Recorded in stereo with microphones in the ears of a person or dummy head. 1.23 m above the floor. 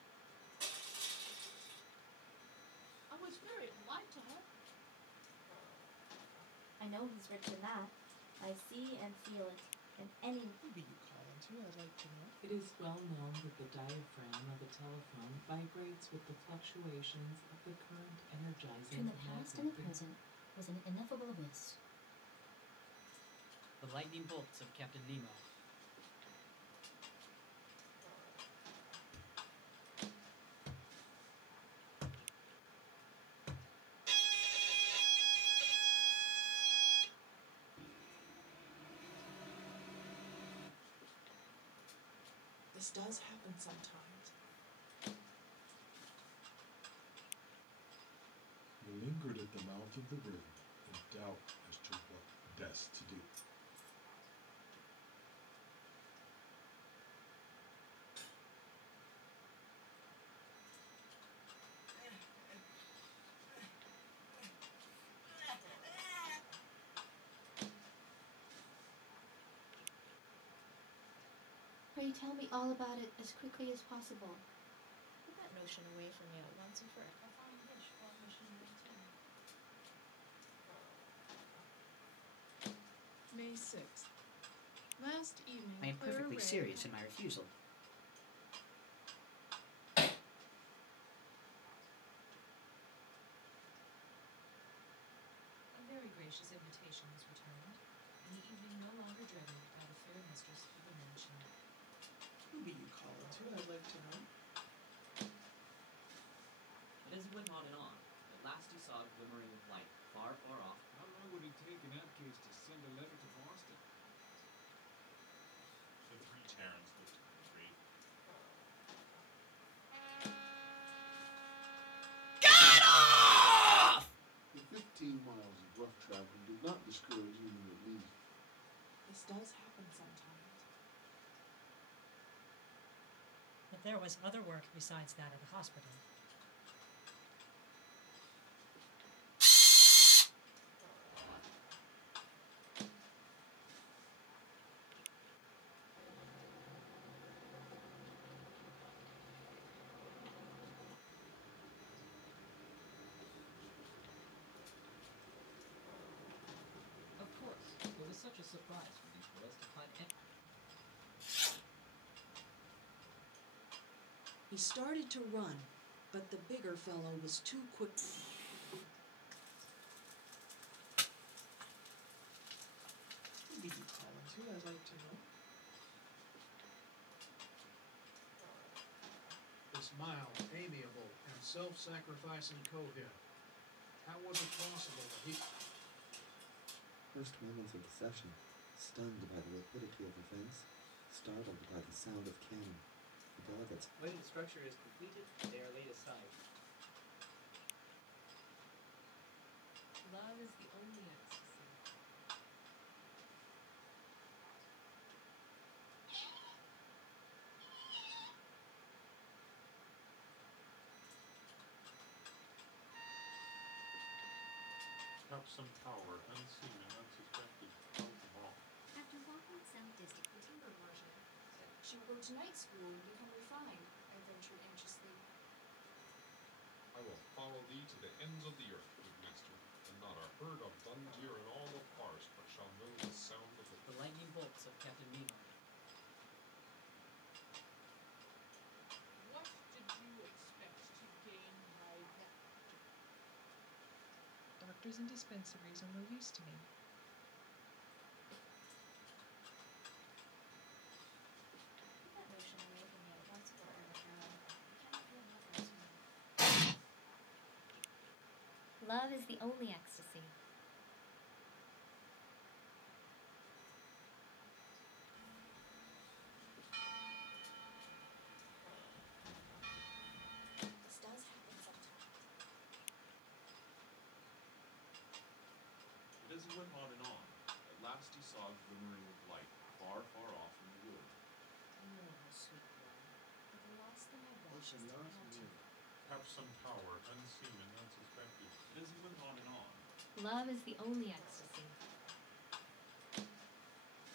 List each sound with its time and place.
0.6 s crushing: 40° right (ahead or behind), 2.5 m
3.1 s a woman speaking: 25° right (ahead or behind), 1.4 m
6.8 s a woman speaking: 55° right (ahead or behind), 0.6 m
10.6 s a woman speaking: 55° right (ahead or behind), 0.7 m
12.4 s a woman speaking: 50° right (ahead or behind), 3 m
18.9 s a woman speaking: 65° left (ahead or behind), 1.0 m
23.8 s a man speaking: 5° right (ahead or behind), 0.7 m
29.1 s a thud: 55° right (ahead or behind), 3 m
34.1 s a violin: 55° right (ahead or behind), 0.8 m
37.8 s a microwave: centre (ahead or behind), 1.3 m
42.7 s a woman speaking: 60° right (ahead or behind), 1.1 m
48.8 s a man speaking: 5° right (ahead or behind), 0.6 m
53.3 s keys jangling: 60° right (ahead or behind), 1.8 m
58.2 s cutlery clinking: 40° right (ahead or behind), 1.7 m
61.9 s crying: 10° left (ahead or behind), 1.4 m
71.9 s a woman speaking: 25° right (ahead or behind), 1.4 m
75.3 s a woman speaking: 65° right (ahead or behind), 0.6 m
77.2 s a woman speaking: 55° right (ahead or behind), 3 m
83.3 s a woman speaking: 70° left (ahead or behind), 0.7 m
85.8 s a man speaking: 60° left (ahead or behind), 0.6 m
90.0 s hammering: 35° left (ahead or behind), 1.1 m
95.7 s a woman speaking: 55° right (ahead or behind), 3 m
102.5 s a woman speaking: 65° right (ahead or behind), 1.4 m
107.0 s a man speaking: 80° right, 1.3 m
110.9 s a man speaking: 20° right (ahead or behind), 1.1 m
116.1 s a man speaking: 70° right (ahead or behind), 2.5 m
119.9 s a trumpet: 45° right (ahead or behind), 2.5 m
122.4 s a shout: centre (ahead or behind), 0.7 m
124.5 s a man speaking: 40° right (ahead or behind), 1.7 m
129.1 s a woman speaking: centre (ahead or behind), 1.2 m
133.7 s a man speaking: 50° right (ahead or behind), 0.6 m
139.4 s a drill: 65° right (ahead or behind), 1.6 m
141.1 s a whoosh: 75° right (ahead or behind), 2.5 m
146.0 s boiling: 20° left (ahead or behind), 1.2 m
151.1 s boiling: 85° right, 2.5 m
157.2 s a man speaking: 65° right (ahead or behind), 1.1 m
160.2 s a zipper: 55° left (ahead or behind), 1.0 m
164.5 s a woman speaking: 45° right (ahead or behind), 0.6 m
168.0 s a bird: 30° right (ahead or behind), 0.7 m
169.3 s frying: 15° right (ahead or behind), 1.0 m
173.5 s a woman speaking: 60° right (ahead or behind), 1.8 m
179.7 s a man speaking: 15° left (ahead or behind), 1.5 m
184.3 s crushing: 50° right (ahead or behind), 1.7 m
187.1 s a man speaking: 85° right, 2 m
194.0 s a man speaking: 70° right (ahead or behind), 1.9 m
200.0 s a woman speaking: 70° left (ahead or behind), 0.9 m
206.1 s a squeak: 60° right (ahead or behind), 2 m
212.8 s a trumpet: 80° right, 0.9 m
215.3 s a man speaking: 25° right (ahead or behind), 1.3 m
218.9 s a woman speaking: 50° left (ahead or behind), 1.1 m
220.3 s a woman speaking: 55° right (ahead or behind), 3 m
221.8 s a woman speaking: 80° right, 2 m
226.9 s a man speaking: 30° left (ahead or behind), 1.6 m
233.9 s a man speaking: 65° left (ahead or behind), 0.8 m
239.2 s a woman speaking: 70° right (ahead or behind), 1.7 m
244.6 s a woman speaking: 10° left (ahead or behind), 0.6 m
248.3 s a snare drum: 30° right (ahead or behind), 1.0 m
252.0 s a woman speaking: 80° right, 2.5 m
256.4 s an explosion: 15° left (ahead or behind), 1.4 m
258.8 s a woman speaking: 10° left (ahead or behind), 0.5 m
265.1 s a bell: 30° right (ahead or behind), 1.5 m
270.8 s a woman speaking: 55° right (ahead or behind), 2.5 m
276.2 s a man speaking: 25° left (ahead or behind), 1.2 m
281.8 s a woman speaking: 40° left (ahead or behind), 1.2 m
284.5 s a man speaking: 80° right, 1.9 m
286.1 s a man speaking: 55° right (ahead or behind), 1.9 m
288.7 s a man speaking: 45° right (ahead or behind), 2.5 m
290.2 s a woman speaking: centre (ahead or behind), 1.0 m